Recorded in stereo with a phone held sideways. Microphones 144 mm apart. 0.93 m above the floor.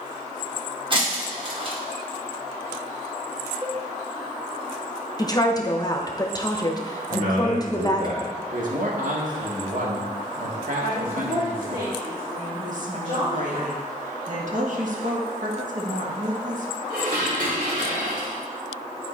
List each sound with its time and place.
0.9 s breaking glass: 35° right (ahead or behind), 1.2 m
3.6 s a cowbell: 50° right (ahead or behind), 3 m
5.2 s a woman speaking: 25° left (ahead or behind), 0.8 m
7.1 s a man speaking: 65° right (ahead or behind), 2 m
8.5 s a man speaking: 65° right (ahead or behind), 1.5 m
10.8 s a woman speaking: 60° right (ahead or behind), 2.5 m
12.6 s a woman speaking: 60° right (ahead or behind), 1.4 m
16.9 s dishes clattering: 70° right (ahead or behind), 1.6 m